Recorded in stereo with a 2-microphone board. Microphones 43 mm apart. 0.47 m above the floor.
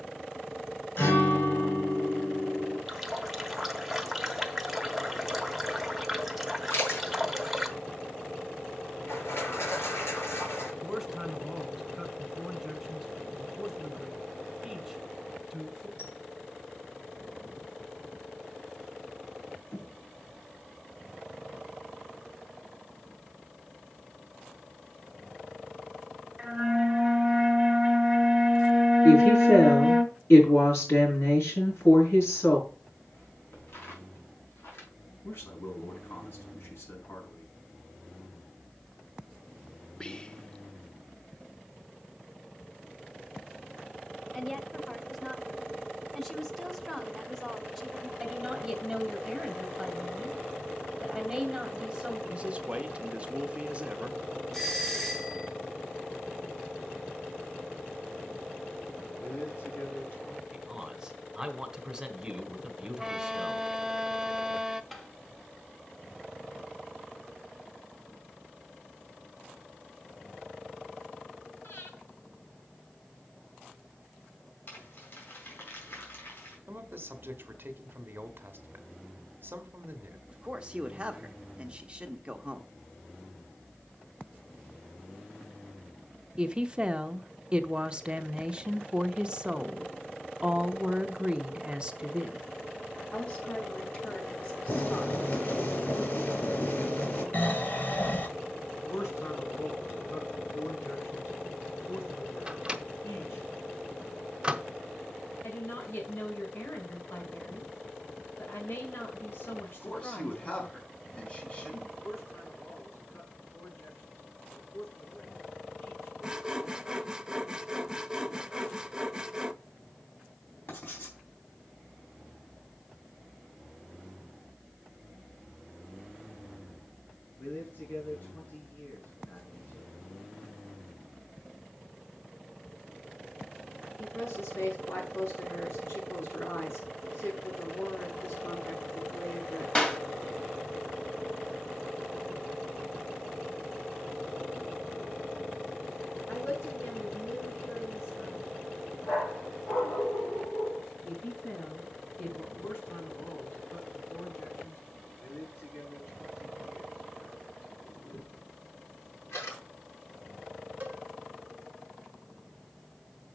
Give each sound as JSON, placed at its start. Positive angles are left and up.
{"t": 1.0, "sound": "a guitar", "side_deg": 60, "distance_m": 4.5}
{"t": 2.9, "sound": "a running tap", "side_deg": -5, "distance_m": 1.1}
{"t": 6.7, "sound": "a camera shutter", "side_deg": 70, "distance_m": 2.5}
{"t": 9.1, "sound": "crushing", "side_deg": 70, "distance_m": 4.0}
{"t": 10.8, "sound": "a man speaking", "side_deg": -5, "distance_m": 1.9}
{"t": 16.0, "sound": "a squeak", "side_deg": 60, "distance_m": 1.5}
{"t": 19.7, "sound": "knocking", "side_deg": 80, "distance_m": 4.5}
{"t": 26.4, "sound": "a flute", "side_deg": -15, "distance_m": 1.2}
{"t": 29.0, "sound": "a woman speaking", "side_deg": 80, "distance_m": 6.0}
{"t": 32.7, "sound": "footsteps", "side_deg": 65, "distance_m": 4.0}
{"t": 35.2, "sound": "a man speaking", "side_deg": 70, "distance_m": 4.0}
{"t": 40.0, "sound": "whispering", "side_deg": 20, "distance_m": 0.7}
{"t": 44.3, "sound": "a woman speaking", "side_deg": 5, "distance_m": 1.5}
{"t": 48.2, "sound": "a woman speaking", "side_deg": -5, "distance_m": 1.6}
{"t": 52.3, "sound": "a man speaking", "side_deg": -30, "distance_m": 1.0}
{"t": 54.5, "sound": "a doorbell", "side_deg": 10, "distance_m": 2.5}
{"t": 59.2, "sound": "a man speaking", "side_deg": 55, "distance_m": 3.0}
{"t": 60.5, "sound": "a man speaking", "side_deg": -15, "distance_m": 1.5}
{"t": 63.0, "sound": "a violin", "side_deg": -10, "distance_m": 0.6}
{"t": 64.9, "sound": "tapping", "side_deg": 5, "distance_m": 1.5}
{"t": 71.6, "sound": "breathing", "side_deg": 70, "distance_m": 2.0}
{"t": 74.7, "sound": "crumpling", "side_deg": 60, "distance_m": 4.5}
{"t": 76.7, "sound": "a man speaking", "side_deg": -55, "distance_m": 1.4}
{"t": 80.3, "sound": "a man speaking", "side_deg": -25, "distance_m": 1.1}
{"t": 86.4, "sound": "a woman speaking", "side_deg": -20, "distance_m": 0.7}
{"t": 93.1, "sound": "a woman speaking", "side_deg": 30, "distance_m": 3.0}
{"t": 94.7, "sound": "boiling", "side_deg": 50, "distance_m": 3.0}
{"t": 97.3, "sound": "snoring", "side_deg": 45, "distance_m": 1.4}
{"t": 98.8, "sound": "a man speaking", "side_deg": 75, "distance_m": 5.5}
{"t": 102.5, "sound": "a microwave", "side_deg": -20, "distance_m": 0.8}
{"t": 105.4, "sound": "a woman speaking", "side_deg": 60, "distance_m": 2.5}
{"t": 109.6, "sound": "a man speaking", "side_deg": 25, "distance_m": 3.5}
{"t": 112.0, "sound": "a man speaking", "side_deg": 80, "distance_m": 6.5}
{"t": 116.2, "sound": "sawing", "side_deg": -15, "distance_m": 0.6}
{"t": 120.7, "sound": "writing", "side_deg": 60, "distance_m": 4.0}
{"t": 127.4, "sound": "a man speaking", "side_deg": 45, "distance_m": 5.0}
{"t": 134.0, "sound": "a woman speaking", "side_deg": 80, "distance_m": 5.5}
{"t": 139.8, "sound": "a clap", "side_deg": 20, "distance_m": 1.6}
{"t": 146.3, "sound": "a woman speaking", "side_deg": 75, "distance_m": 5.5}
{"t": 149.1, "sound": "a dog barking", "side_deg": 85, "distance_m": 6.0}
{"t": 151.0, "sound": "a woman speaking", "side_deg": 50, "distance_m": 3.0}
{"t": 152.6, "sound": "a man speaking", "side_deg": 65, "distance_m": 4.5}
{"t": 155.2, "sound": "a man speaking", "side_deg": 80, "distance_m": 6.5}
{"t": 157.8, "sound": "a camera shutter", "side_deg": 80, "distance_m": 5.5}
{"t": 160.8, "sound": "a cowbell", "side_deg": -40, "distance_m": 1.2}